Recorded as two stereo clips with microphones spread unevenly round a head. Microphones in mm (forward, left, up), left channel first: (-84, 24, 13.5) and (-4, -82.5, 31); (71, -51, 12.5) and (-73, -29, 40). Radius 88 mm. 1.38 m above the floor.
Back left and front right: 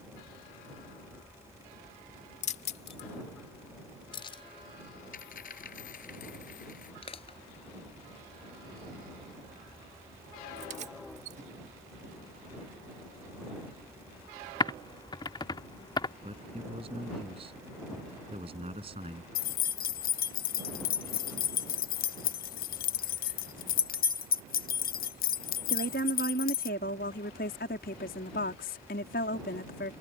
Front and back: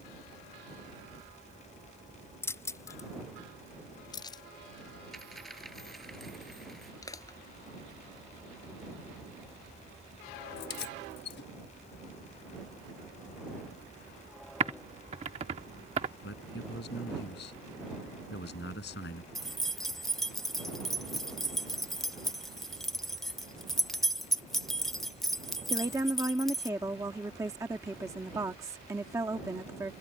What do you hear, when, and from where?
2.4 s keys jangling: 70° left; by 4.4 s 60° left
5.1 s a dropped coin: 80° left
7.0 s crushing: 65° left
10.6 s keys jangling: straight ahead
14.6 s typing on a keyboard: 175° right
16.2 s a man speaking: 10° left
19.4 s keys jangling: 85° left
25.7 s a woman speaking: 100° left